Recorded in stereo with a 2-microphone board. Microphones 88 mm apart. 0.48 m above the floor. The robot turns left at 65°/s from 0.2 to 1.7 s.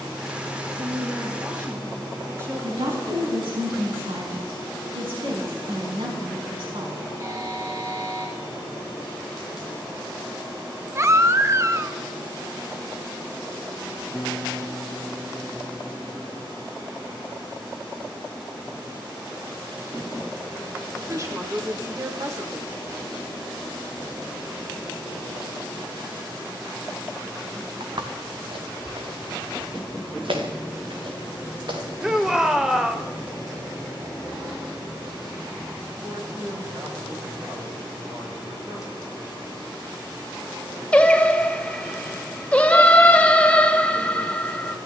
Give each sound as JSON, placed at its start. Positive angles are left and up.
{"t": 0.8, "sound": "a woman speaking", "azimuth_deg": -90, "distance_m": 7.5}
{"t": 2.6, "sound": "a woman speaking", "side_deg": -80, "distance_m": 4.0}
{"t": 7.2, "sound": "a buzzer", "side_deg": -45, "distance_m": 4.5}
{"t": 10.9, "sound": "a baby crying", "side_deg": -35, "distance_m": 0.5}
{"t": 14.1, "sound": "a guitar", "side_deg": -15, "distance_m": 2.5}
{"t": 20.9, "sound": "a woman speaking", "side_deg": -40, "distance_m": 1.5}
{"t": 27.8, "sound": "footsteps", "side_deg": -60, "distance_m": 2.5}
{"t": 32.0, "sound": "a shout", "side_deg": -5, "distance_m": 1.2}
{"t": 36.0, "sound": "a man speaking", "side_deg": -40, "distance_m": 4.0}
{"t": 40.9, "sound": "singing", "side_deg": 15, "distance_m": 0.8}